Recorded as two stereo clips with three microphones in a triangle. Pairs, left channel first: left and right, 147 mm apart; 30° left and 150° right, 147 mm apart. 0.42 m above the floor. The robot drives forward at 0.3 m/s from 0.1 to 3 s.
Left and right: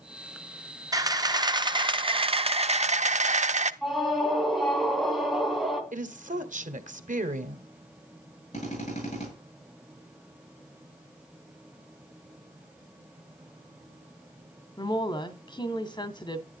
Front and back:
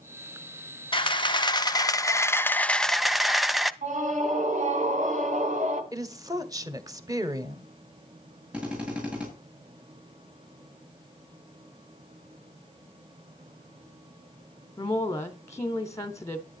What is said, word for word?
It is such an experience. Romola, keenly sensitive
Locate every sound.
0.9 s a camera shutter: 25° right, 1.0 m; by 3.7 s 60° right, 0.5 m
3.8 s a scream: straight behind, 3.5 m
5.9 s a woman speaking: 85° right, 1.5 m
8.5 s a drill: 125° left, 7.5 m
14.8 s a woman speaking: 75° left, 1.1 m